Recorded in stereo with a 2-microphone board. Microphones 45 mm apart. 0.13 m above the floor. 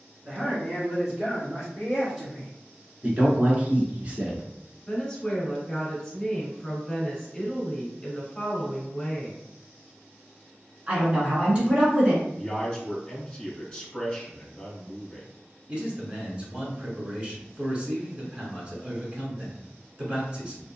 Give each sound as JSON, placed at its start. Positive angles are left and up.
{"t": 0.2, "sound": "a man speaking", "side_deg": -20, "distance_m": 1.6}
{"t": 3.0, "sound": "a man speaking", "side_deg": -30, "distance_m": 1.3}
{"t": 4.9, "sound": "a woman speaking", "side_deg": 20, "distance_m": 1.1}
{"t": 10.9, "sound": "a woman speaking", "side_deg": -20, "distance_m": 1.5}
{"t": 12.4, "sound": "a man speaking", "side_deg": 15, "distance_m": 1.4}
{"t": 15.7, "sound": "a man speaking", "side_deg": -20, "distance_m": 1.1}